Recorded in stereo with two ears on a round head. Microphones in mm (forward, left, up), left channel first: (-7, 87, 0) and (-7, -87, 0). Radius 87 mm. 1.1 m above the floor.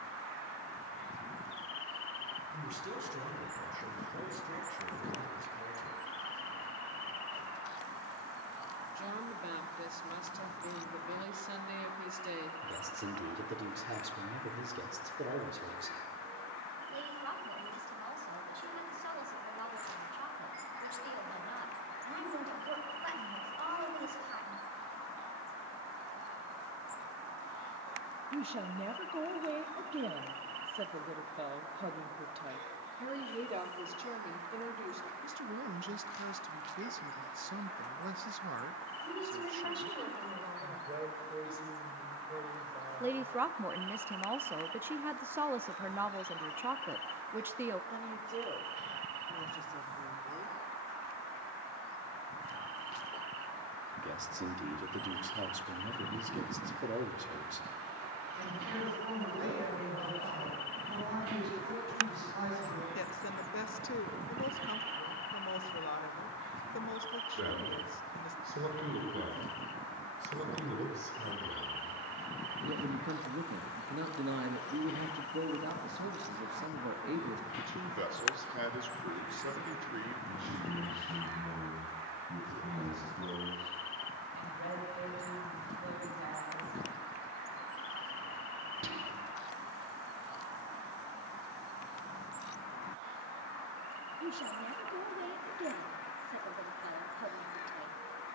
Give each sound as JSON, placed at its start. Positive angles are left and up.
{"t": 2.5, "sound": "a man speaking", "side_deg": -40, "distance_m": 4.5}
{"t": 8.9, "sound": "a woman speaking", "side_deg": -45, "distance_m": 2.5}
{"t": 12.6, "sound": "a man speaking", "side_deg": -55, "distance_m": 4.0}
{"t": 16.9, "sound": "a woman speaking", "side_deg": -85, "distance_m": 4.5}
{"t": 22.1, "sound": "a woman speaking", "side_deg": -65, "distance_m": 5.0}
{"t": 28.3, "sound": "a woman speaking", "side_deg": -30, "distance_m": 1.2}
{"t": 33.0, "sound": "a woman speaking", "side_deg": -30, "distance_m": 3.0}
{"t": 35.2, "sound": "a man speaking", "side_deg": -70, "distance_m": 1.2}
{"t": 39.0, "sound": "a woman speaking", "side_deg": -25, "distance_m": 6.0}
{"t": 40.6, "sound": "a woman speaking", "side_deg": -25, "distance_m": 5.5}
{"t": 43.0, "sound": "a woman speaking", "side_deg": -10, "distance_m": 0.8}
{"t": 47.9, "sound": "a woman speaking", "side_deg": -40, "distance_m": 3.0}
{"t": 54.0, "sound": "a man speaking", "side_deg": -40, "distance_m": 2.5}
{"t": 58.4, "sound": "a woman speaking", "side_deg": -60, "distance_m": 9.0}
{"t": 63.0, "sound": "a woman speaking", "side_deg": 70, "distance_m": 1.5}
{"t": 67.3, "sound": "a man speaking", "side_deg": -80, "distance_m": 4.5}
{"t": 69.1, "sound": "a man speaking", "side_deg": -40, "distance_m": 6.0}
{"t": 72.6, "sound": "a man speaking", "side_deg": -60, "distance_m": 1.5}
{"t": 77.6, "sound": "a man speaking", "side_deg": -70, "distance_m": 4.0}
{"t": 80.3, "sound": "a man speaking", "side_deg": -60, "distance_m": 9.0}
{"t": 84.3, "sound": "a woman speaking", "side_deg": -70, "distance_m": 5.5}
{"t": 88.8, "sound": "whispering", "side_deg": -70, "distance_m": 0.7}
{"t": 94.2, "sound": "a woman speaking", "side_deg": -65, "distance_m": 2.5}